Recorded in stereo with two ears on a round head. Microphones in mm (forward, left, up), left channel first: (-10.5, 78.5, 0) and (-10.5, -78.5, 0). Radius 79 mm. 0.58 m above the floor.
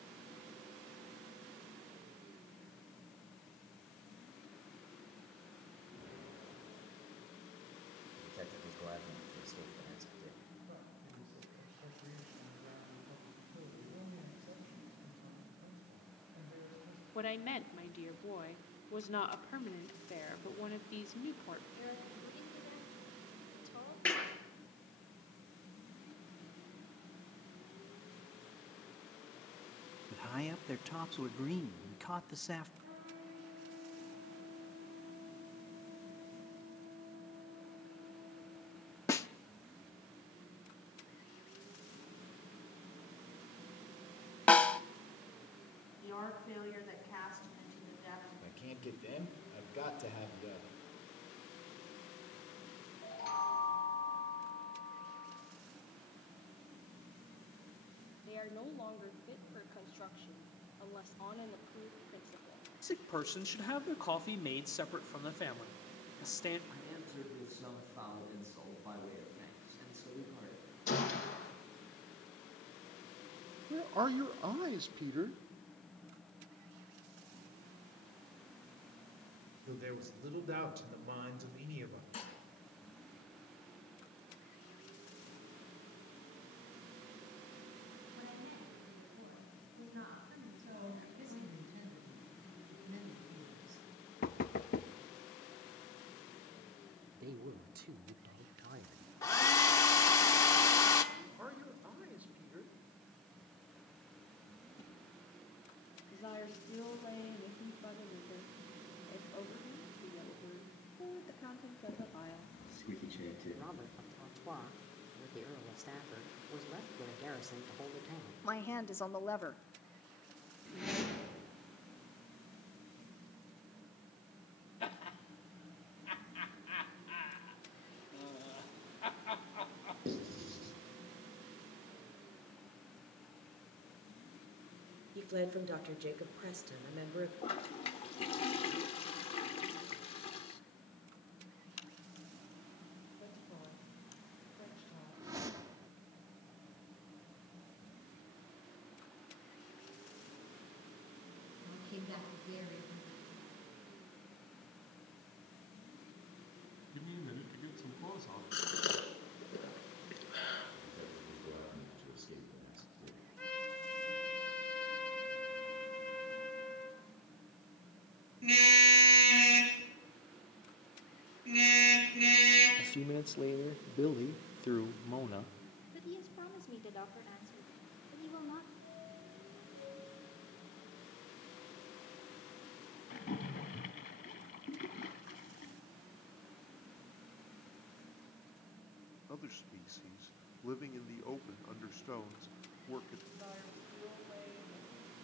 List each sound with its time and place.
5.9 s an explosion: 10° right (ahead or behind), 5.5 m
8.2 s a man speaking: 20° right (ahead or behind), 2.5 m
10.7 s a man speaking: 50° right (ahead or behind), 3.5 m
17.1 s a woman speaking: 40° left (ahead or behind), 1.0 m
21.8 s a woman speaking: 75° left (ahead or behind), 2.5 m
24.1 s a clap: 5° left (ahead or behind), 7 m
30.1 s a man speaking: centre (ahead or behind), 0.6 m
32.8 s a trumpet: 75° right (ahead or behind), 6.5 m
39.1 s a snare drum: 15° left (ahead or behind), 0.7 m
44.5 s a snare drum: 10° left (ahead or behind), 0.7 m
46.0 s a woman speaking: 15° left (ahead or behind), 5 m
48.4 s a man speaking: 45° left (ahead or behind), 2.5 m
53.0 s a chime: 60° left (ahead or behind), 3.5 m
58.3 s a woman speaking: 25° left (ahead or behind), 1.3 m
62.8 s a man speaking: 20° left (ahead or behind), 0.8 m
66.7 s a man speaking: 15° right (ahead or behind), 6 m
70.9 s a gunshot: 45° left (ahead or behind), 4 m
73.7 s a man speaking: 25° right (ahead or behind), 0.8 m
79.7 s a man speaking: 55° right (ahead or behind), 2.5 m
82.1 s dishes clattering: 35° left (ahead or behind), 4.5 m
88.2 s a woman speaking: 70° right (ahead or behind), 3.5 m
90.6 s a woman speaking: 45° right (ahead or behind), 4.5 m
94.2 s knocking: 50° left (ahead or behind), 0.7 m
97.2 s a man speaking: 55° right (ahead or behind), 1.0 m
99.2 s a hair dryer: 15° left (ahead or behind), 1.3 m
101.1 s a man speaking: 10° right (ahead or behind), 2.5 m
104.8 s a splash: 15° left (ahead or behind), 7 m
106.1 s a woman speaking: 20° left (ahead or behind), 1.1 m
111.8 s a squeak: 45° left (ahead or behind), 3 m
113.5 s a man speaking: 5° right (ahead or behind), 1.5 m
118.4 s a woman speaking: 15° left (ahead or behind), 0.6 m
120.7 s a whoosh: centre (ahead or behind), 7 m
124.8 s laughter: 35° left (ahead or behind), 1.0 m
130.1 s writing: 55° right (ahead or behind), 9.5 m
135.2 s a woman speaking: 60° right (ahead or behind), 1.9 m
137.4 s a toilet flushing: 35° left (ahead or behind), 0.8 m
141.8 s a crack: 45° left (ahead or behind), 1.4 m
143.2 s a woman speaking: 35° left (ahead or behind), 2 m
145.1 s a whoosh: 20° right (ahead or behind), 0.9 m
151.6 s a woman speaking: 25° right (ahead or behind), 8 m
156.9 s a man speaking: 30° left (ahead or behind), 4.5 m
158.5 s a gasp: 60° left (ahead or behind), 3.5 m
160.8 s a man speaking: 30° right (ahead or behind), 6.5 m
163.4 s a trumpet: 10° left (ahead or behind), 3.5 m
168.4 s a car horn: 35° right (ahead or behind), 5 m
172.8 s a man speaking: 25° left (ahead or behind), 0.7 m
175.9 s a woman speaking: 30° left (ahead or behind), 1.4 m
178.8 s a chime: 50° right (ahead or behind), 6 m
183.1 s a splash: 50° left (ahead or behind), 1.3 m
189.3 s a man speaking: 15° left (ahead or behind), 0.6 m
193.3 s a woman speaking: 10° right (ahead or behind), 3.5 m